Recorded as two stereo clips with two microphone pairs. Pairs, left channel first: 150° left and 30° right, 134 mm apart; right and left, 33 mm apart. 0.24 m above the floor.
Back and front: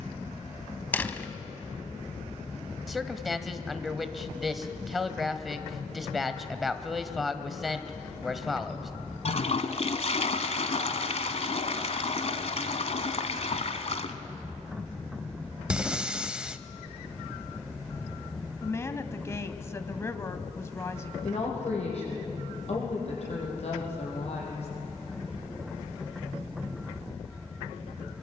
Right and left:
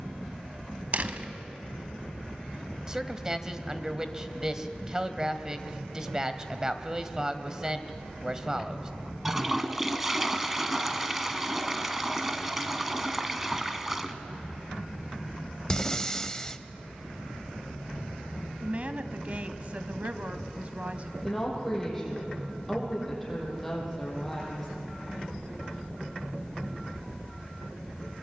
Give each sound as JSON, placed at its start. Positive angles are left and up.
{"t": 0.9, "sound": "a door slam", "azimuth_deg": 80, "distance_m": 1.6}
{"t": 2.9, "sound": "a man speaking", "azimuth_deg": 60, "distance_m": 1.5}
{"t": 9.2, "sound": "a toilet flushing", "azimuth_deg": 170, "distance_m": 1.4}
{"t": 15.7, "sound": "breathing", "azimuth_deg": -100, "distance_m": 0.6}
{"t": 18.6, "sound": "a woman speaking", "azimuth_deg": 90, "distance_m": 1.4}
{"t": 21.2, "sound": "a woman speaking", "azimuth_deg": -175, "distance_m": 8.5}